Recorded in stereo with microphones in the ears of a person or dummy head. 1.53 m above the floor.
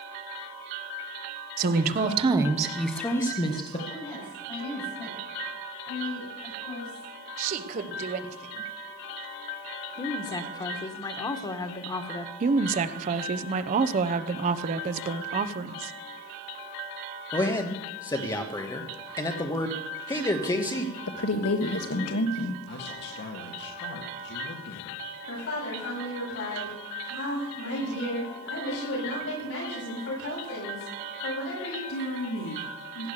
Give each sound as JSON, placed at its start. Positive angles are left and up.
{"t": 1.6, "sound": "a woman speaking", "side_deg": -55, "distance_m": 1.3}
{"t": 3.9, "sound": "a woman speaking", "side_deg": 20, "distance_m": 8.0}
{"t": 7.4, "sound": "a woman speaking", "side_deg": -40, "distance_m": 1.6}
{"t": 10.0, "sound": "a woman speaking", "side_deg": 20, "distance_m": 1.0}
{"t": 12.4, "sound": "a woman speaking", "side_deg": -40, "distance_m": 0.9}
{"t": 17.3, "sound": "a man speaking", "side_deg": 20, "distance_m": 1.6}
{"t": 21.1, "sound": "a woman speaking", "side_deg": 80, "distance_m": 1.5}
{"t": 22.7, "sound": "a man speaking", "side_deg": 65, "distance_m": 2.0}
{"t": 25.3, "sound": "a woman speaking", "side_deg": 75, "distance_m": 7.5}
{"t": 31.9, "sound": "a woman speaking", "side_deg": 70, "distance_m": 3.0}